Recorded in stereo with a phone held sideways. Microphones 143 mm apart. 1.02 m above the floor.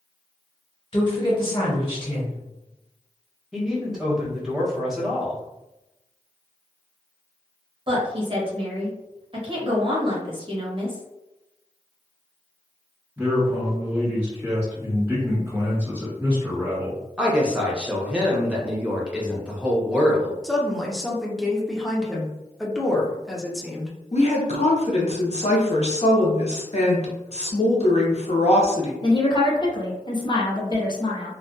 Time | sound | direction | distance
0.9 | a woman speaking | 35° left (ahead or behind) | 1.0 m
3.5 | a man speaking | 5° right (ahead or behind) | 1.0 m
7.9 | a woman speaking | 35° right (ahead or behind) | 1.0 m
13.2 | a man speaking | 15° right (ahead or behind) | 1.5 m
17.2 | a woman speaking | 10° right (ahead or behind) | 0.8 m
20.4 | a woman speaking | centre (ahead or behind) | 0.6 m
24.1 | a woman speaking | 50° left (ahead or behind) | 0.7 m
29.0 | a woman speaking | 30° left (ahead or behind) | 0.6 m